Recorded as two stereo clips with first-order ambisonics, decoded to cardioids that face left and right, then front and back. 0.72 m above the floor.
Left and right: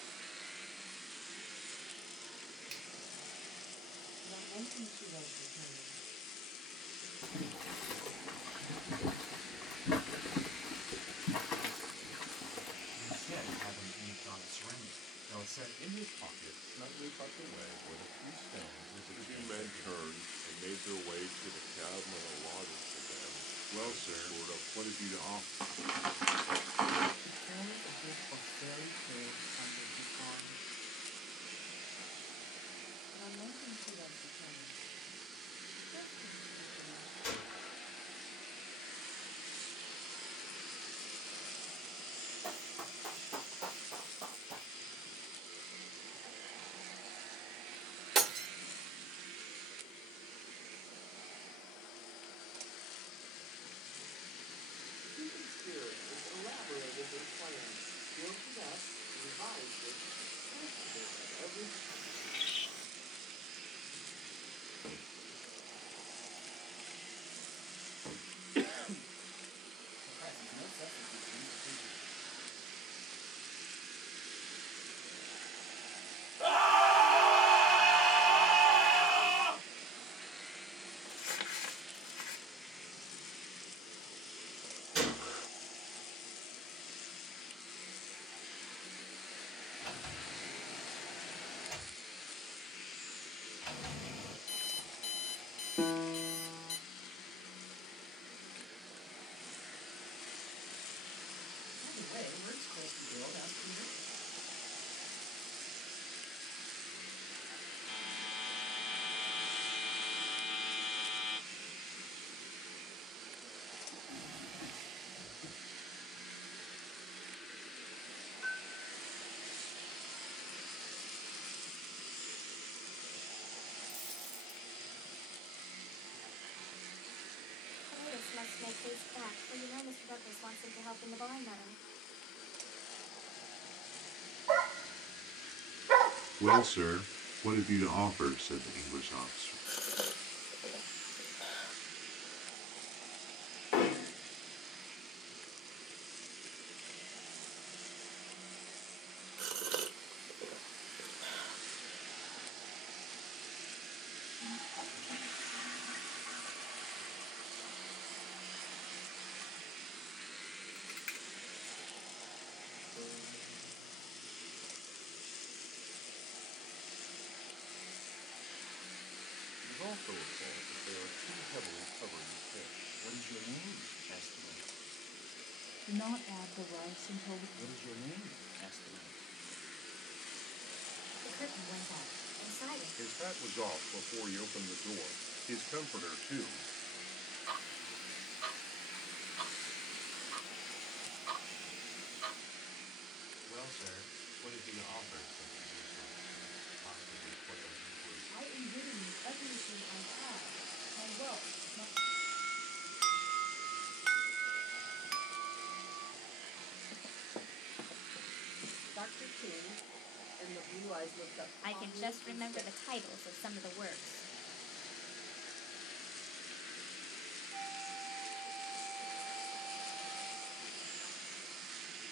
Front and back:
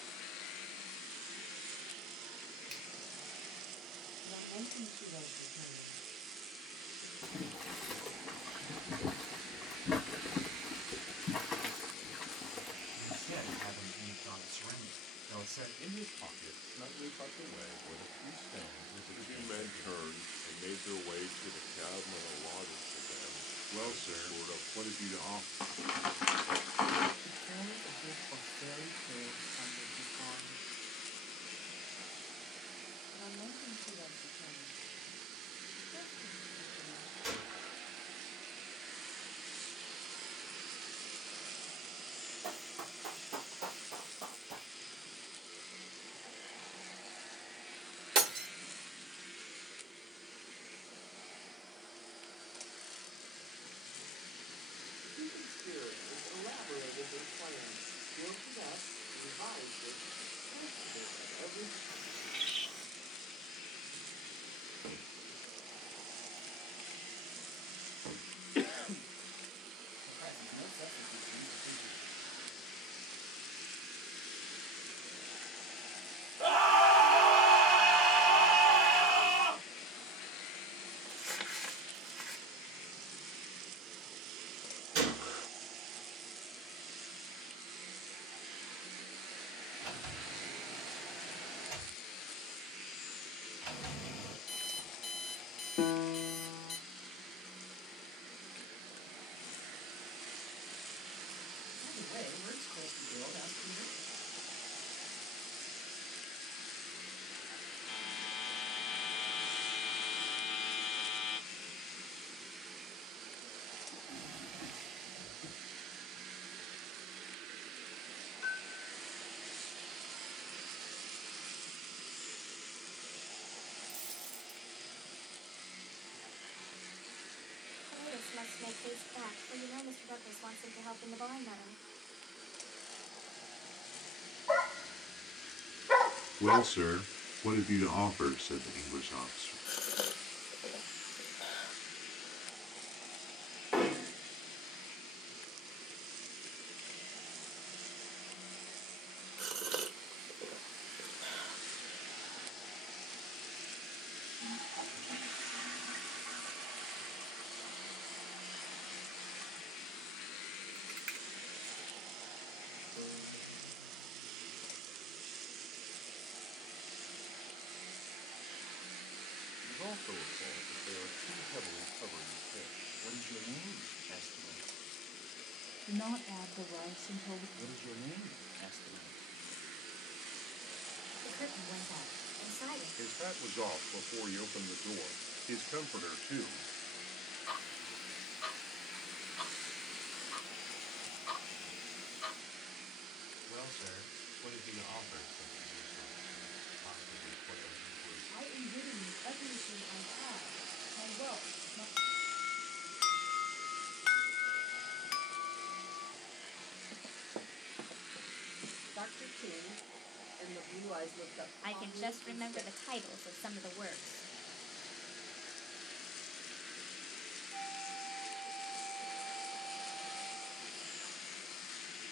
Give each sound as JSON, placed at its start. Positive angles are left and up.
{"t": 2.7, "sound": "a finger snap", "azimuth_deg": -120, "distance_m": 0.7}
{"t": 4.2, "sound": "a woman speaking", "azimuth_deg": -150, "distance_m": 1.7}
{"t": 7.2, "sound": "boiling", "azimuth_deg": 65, "distance_m": 1.1}
{"t": 13.0, "sound": "a man speaking", "azimuth_deg": -155, "distance_m": 2.5}
{"t": 15.8, "sound": "a man speaking", "azimuth_deg": -65, "distance_m": 0.8}
{"t": 19.1, "sound": "a man speaking", "azimuth_deg": -35, "distance_m": 0.6}
{"t": 23.7, "sound": "a man speaking", "azimuth_deg": -135, "distance_m": 0.6}
{"t": 25.6, "sound": "a rattle", "azimuth_deg": -40, "distance_m": 1.0}
{"t": 27.2, "sound": "a man speaking", "azimuth_deg": 95, "distance_m": 1.1}
{"t": 33.1, "sound": "a woman speaking", "azimuth_deg": 40, "distance_m": 1.1}
{"t": 37.2, "sound": "a gunshot", "azimuth_deg": 115, "distance_m": 1.7}
{"t": 42.4, "sound": "running footsteps", "azimuth_deg": 180, "distance_m": 1.6}
{"t": 48.1, "sound": "breaking glass", "azimuth_deg": -155, "distance_m": 1.3}
{"t": 55.0, "sound": "a woman speaking", "azimuth_deg": -165, "distance_m": 1.5}
{"t": 61.9, "sound": "a bird", "azimuth_deg": 125, "distance_m": 1.6}
{"t": 64.8, "sound": "a cupboard door", "azimuth_deg": -170, "distance_m": 0.6}
{"t": 68.5, "sound": "a cough", "azimuth_deg": -50, "distance_m": 0.5}
{"t": 70.1, "sound": "a man speaking", "azimuth_deg": -150, "distance_m": 1.6}
{"t": 76.4, "sound": "a scream", "azimuth_deg": -170, "distance_m": 1.7}
{"t": 81.0, "sound": "crumpling", "azimuth_deg": 95, "distance_m": 0.8}
{"t": 85.0, "sound": "a gunshot", "azimuth_deg": -165, "distance_m": 1.8}
{"t": 89.8, "sound": "a sliding door", "azimuth_deg": 170, "distance_m": 3.0}
{"t": 94.5, "sound": "an alarm clock", "azimuth_deg": 70, "distance_m": 0.7}
{"t": 95.8, "sound": "a piano", "azimuth_deg": 20, "distance_m": 0.6}
{"t": 101.8, "sound": "a man speaking", "azimuth_deg": 115, "distance_m": 1.9}
{"t": 107.9, "sound": "a buzzer", "azimuth_deg": 40, "distance_m": 0.9}
{"t": 113.9, "sound": "a drawer", "azimuth_deg": 180, "distance_m": 2.0}
{"t": 118.4, "sound": "a piano", "azimuth_deg": 0, "distance_m": 0.6}
{"t": 123.9, "sound": "a dropped coin", "azimuth_deg": -160, "distance_m": 1.2}
{"t": 127.9, "sound": "a woman speaking", "azimuth_deg": 170, "distance_m": 2.5}
{"t": 134.5, "sound": "a dog barking", "azimuth_deg": -80, "distance_m": 0.5}
{"t": 136.4, "sound": "a man speaking", "azimuth_deg": -70, "distance_m": 1.0}
{"t": 139.7, "sound": "a gasp", "azimuth_deg": 25, "distance_m": 0.7}
{"t": 143.7, "sound": "hammering", "azimuth_deg": 90, "distance_m": 0.6}
{"t": 149.4, "sound": "a gasp", "azimuth_deg": -130, "distance_m": 0.7}
{"t": 154.4, "sound": "a toilet flushing", "azimuth_deg": 170, "distance_m": 3.0}
{"t": 160.7, "sound": "a rattle", "azimuth_deg": 145, "distance_m": 1.9}
{"t": 162.9, "sound": "a guitar", "azimuth_deg": -165, "distance_m": 1.4}
{"t": 169.6, "sound": "a man speaking", "azimuth_deg": -105, "distance_m": 0.6}
{"t": 173.0, "sound": "a man speaking", "azimuth_deg": 80, "distance_m": 0.8}
{"t": 175.9, "sound": "a woman speaking", "azimuth_deg": 85, "distance_m": 0.6}
{"t": 177.6, "sound": "a man speaking", "azimuth_deg": 150, "distance_m": 1.0}
{"t": 181.2, "sound": "a woman speaking", "azimuth_deg": 165, "distance_m": 2.5}
{"t": 183.0, "sound": "a man speaking", "azimuth_deg": 170, "distance_m": 0.6}
{"t": 187.5, "sound": "ticking", "azimuth_deg": -75, "distance_m": 0.7}
{"t": 193.5, "sound": "a man speaking", "azimuth_deg": 175, "distance_m": 3.0}
{"t": 198.3, "sound": "a woman speaking", "azimuth_deg": -150, "distance_m": 1.4}
{"t": 202.0, "sound": "an alarm", "azimuth_deg": -30, "distance_m": 0.5}
{"t": 206.9, "sound": "running footsteps", "azimuth_deg": 165, "distance_m": 1.5}
{"t": 208.9, "sound": "a woman speaking", "azimuth_deg": 180, "distance_m": 2.0}
{"t": 211.6, "sound": "a woman speaking", "azimuth_deg": 90, "distance_m": 0.6}
{"t": 217.5, "sound": "a flute", "azimuth_deg": -145, "distance_m": 1.9}